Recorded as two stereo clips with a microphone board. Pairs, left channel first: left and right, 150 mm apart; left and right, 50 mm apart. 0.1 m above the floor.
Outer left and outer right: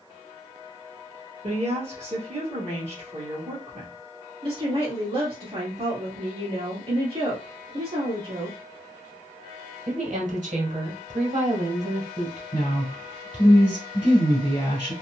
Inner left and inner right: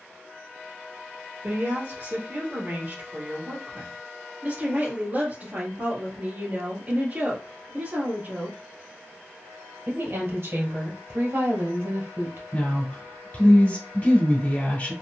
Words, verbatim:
But he asks if you've arranged for your work cramp. Mister Knightley loves to find fault with me, you know, in a joke. It is all a joke. In the antechamber, three violins and a flute. Now, please give me the ash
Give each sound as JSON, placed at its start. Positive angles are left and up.
{"t": 1.4, "sound": "a woman speaking", "side_deg": -45, "distance_m": 1.8}
{"t": 4.4, "sound": "a woman speaking", "side_deg": -40, "distance_m": 1.9}
{"t": 9.9, "sound": "a woman speaking", "side_deg": -55, "distance_m": 1.9}
{"t": 12.5, "sound": "a woman speaking", "side_deg": 30, "distance_m": 1.4}